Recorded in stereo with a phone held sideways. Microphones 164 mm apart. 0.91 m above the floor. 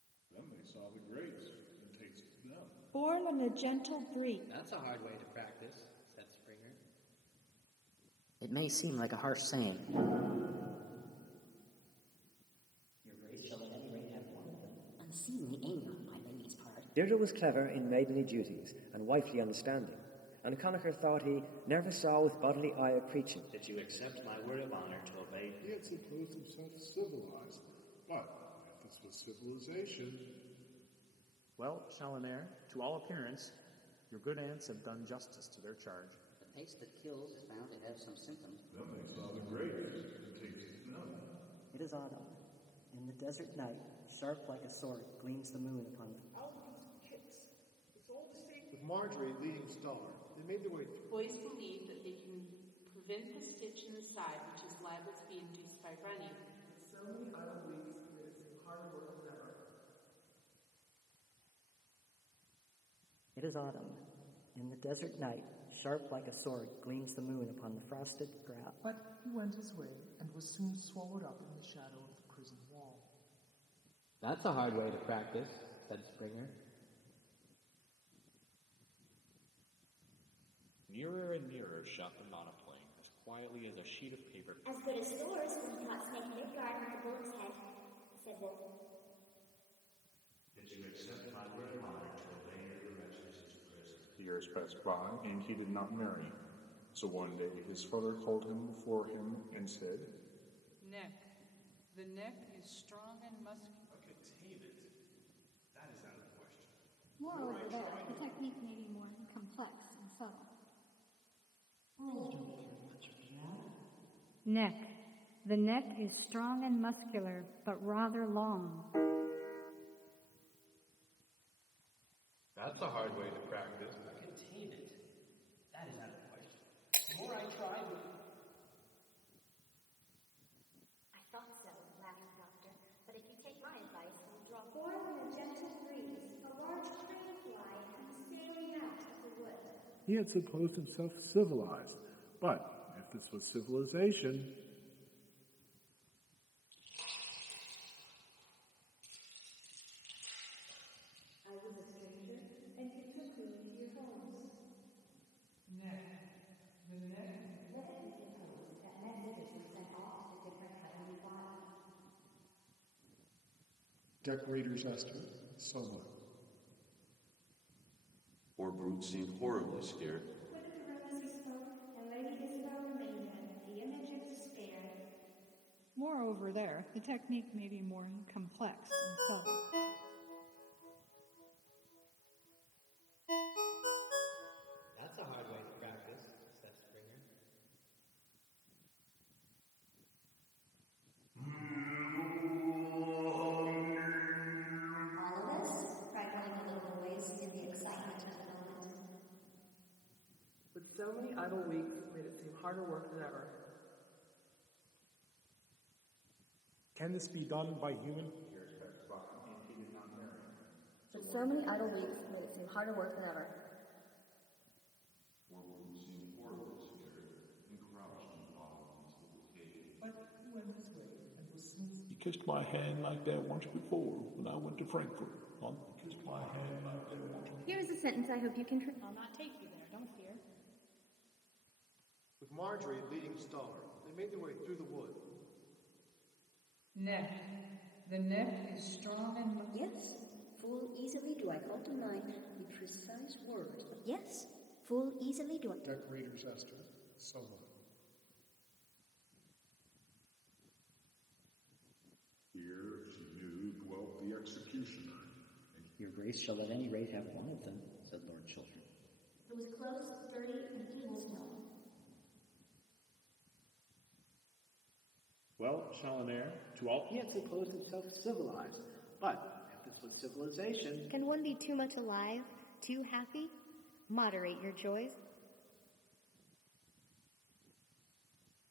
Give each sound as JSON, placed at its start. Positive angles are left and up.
{"t": 0.3, "sound": "a man speaking", "side_deg": 70, "distance_m": 2.5}
{"t": 2.9, "sound": "a woman speaking", "side_deg": 40, "distance_m": 0.9}
{"t": 4.5, "sound": "a man speaking", "side_deg": 75, "distance_m": 1.6}
{"t": 8.4, "sound": "a man speaking", "side_deg": 25, "distance_m": 0.7}
{"t": 9.9, "sound": "a piano", "side_deg": -35, "distance_m": 6.0}
{"t": 13.0, "sound": "a man speaking", "side_deg": 50, "distance_m": 5.5}
{"t": 15.0, "sound": "a woman speaking", "side_deg": 30, "distance_m": 1.7}
{"t": 17.0, "sound": "a man speaking", "side_deg": -60, "distance_m": 0.7}
{"t": 23.5, "sound": "a man speaking", "side_deg": 55, "distance_m": 2.0}
{"t": 25.6, "sound": "a man speaking", "side_deg": 65, "distance_m": 2.0}
{"t": 31.6, "sound": "a man speaking", "side_deg": -20, "distance_m": 0.7}
{"t": 36.4, "sound": "a man speaking", "side_deg": 25, "distance_m": 2.5}
{"t": 38.7, "sound": "a man speaking", "side_deg": -15, "distance_m": 8.0}
{"t": 41.7, "sound": "a man speaking", "side_deg": 15, "distance_m": 1.6}
{"t": 46.3, "sound": "a woman speaking", "side_deg": 65, "distance_m": 2.5}
{"t": 48.7, "sound": "a man speaking", "side_deg": 60, "distance_m": 1.8}
{"t": 51.1, "sound": "a woman speaking", "side_deg": 35, "distance_m": 3.0}
{"t": 56.7, "sound": "a woman speaking", "side_deg": 30, "distance_m": 8.5}
{"t": 63.4, "sound": "a man speaking", "side_deg": 15, "distance_m": 1.0}
{"t": 68.8, "sound": "a woman speaking", "side_deg": -25, "distance_m": 1.4}
{"t": 74.2, "sound": "a man speaking", "side_deg": 30, "distance_m": 0.9}
{"t": 80.9, "sound": "a man speaking", "side_deg": 45, "distance_m": 1.1}
{"t": 84.7, "sound": "a woman speaking", "side_deg": 40, "distance_m": 3.0}
{"t": 90.5, "sound": "a man speaking", "side_deg": 45, "distance_m": 9.0}
{"t": 94.2, "sound": "a man speaking", "side_deg": 35, "distance_m": 1.3}
{"t": 100.8, "sound": "a woman speaking", "side_deg": 0, "distance_m": 1.7}
{"t": 103.9, "sound": "a man speaking", "side_deg": 0, "distance_m": 5.5}
{"t": 107.2, "sound": "a woman speaking", "side_deg": 30, "distance_m": 1.5}
{"t": 112.0, "sound": "a woman speaking", "side_deg": -35, "distance_m": 8.0}
{"t": 114.5, "sound": "a woman speaking", "side_deg": -10, "distance_m": 0.6}
{"t": 118.9, "sound": "a piano", "side_deg": 15, "distance_m": 0.9}
{"t": 122.6, "sound": "a man speaking", "side_deg": 10, "distance_m": 3.0}
{"t": 124.1, "sound": "a man speaking", "side_deg": 25, "distance_m": 4.5}
{"t": 126.9, "sound": "breaking glass", "side_deg": -60, "distance_m": 0.9}
{"t": 131.1, "sound": "a woman speaking", "side_deg": -10, "distance_m": 4.0}
{"t": 134.7, "sound": "a woman speaking", "side_deg": 75, "distance_m": 3.5}
{"t": 140.1, "sound": "a man speaking", "side_deg": -15, "distance_m": 0.5}
{"t": 146.7, "sound": "a pop", "side_deg": 70, "distance_m": 9.0}
{"t": 151.4, "sound": "a woman speaking", "side_deg": 50, "distance_m": 3.5}
{"t": 155.7, "sound": "a woman speaking", "side_deg": 40, "distance_m": 5.5}
{"t": 157.7, "sound": "a woman speaking", "side_deg": 70, "distance_m": 4.5}
{"t": 164.2, "sound": "a man speaking", "side_deg": -55, "distance_m": 1.6}
{"t": 168.6, "sound": "a man speaking", "side_deg": -5, "distance_m": 2.0}
{"t": 170.3, "sound": "a woman speaking", "side_deg": 45, "distance_m": 7.5}
{"t": 176.0, "sound": "a woman speaking", "side_deg": -45, "distance_m": 0.6}
{"t": 178.9, "sound": "a ringtone", "side_deg": 55, "distance_m": 0.6}
{"t": 184.9, "sound": "a man speaking", "side_deg": 50, "distance_m": 3.0}
{"t": 191.3, "sound": "singing", "side_deg": 80, "distance_m": 8.0}
{"t": 195.2, "sound": "a woman speaking", "side_deg": 55, "distance_m": 6.5}
{"t": 200.8, "sound": "a woman speaking", "side_deg": -10, "distance_m": 1.9}
{"t": 207.0, "sound": "a man speaking", "side_deg": -15, "distance_m": 0.9}
{"t": 208.4, "sound": "a man speaking", "side_deg": 55, "distance_m": 3.0}
{"t": 211.1, "sound": "a woman speaking", "side_deg": 25, "distance_m": 1.4}
{"t": 215.5, "sound": "a man speaking", "side_deg": 5, "distance_m": 7.5}
{"t": 220.0, "sound": "a woman speaking", "side_deg": -35, "distance_m": 4.5}
{"t": 222.1, "sound": "a man speaking", "side_deg": 45, "distance_m": 1.1}
{"t": 225.9, "sound": "a man speaking", "side_deg": -35, "distance_m": 5.5}
{"t": 227.7, "sound": "a woman speaking", "side_deg": -70, "distance_m": 0.9}
{"t": 229.0, "sound": "a woman speaking", "side_deg": 45, "distance_m": 1.9}
{"t": 232.4, "sound": "a man speaking", "side_deg": 5, "distance_m": 2.5}
{"t": 236.9, "sound": "a woman speaking", "side_deg": -70, "distance_m": 1.5}
{"t": 239.7, "sound": "a woman speaking", "side_deg": 65, "distance_m": 2.5}
{"t": 244.1, "sound": "a woman speaking", "side_deg": 0, "distance_m": 1.1}
{"t": 245.8, "sound": "a man speaking", "side_deg": -70, "distance_m": 1.5}
{"t": 252.5, "sound": "a man speaking", "side_deg": 35, "distance_m": 2.0}
{"t": 256.0, "sound": "a man speaking", "side_deg": 75, "distance_m": 1.3}
{"t": 259.5, "sound": "a woman speaking", "side_deg": 30, "distance_m": 7.0}
{"t": 265.6, "sound": "a man speaking", "side_deg": -50, "distance_m": 0.9}
{"t": 267.1, "sound": "a man speaking", "side_deg": 10, "distance_m": 1.5}
{"t": 271.1, "sound": "a woman speaking", "side_deg": 55, "distance_m": 0.6}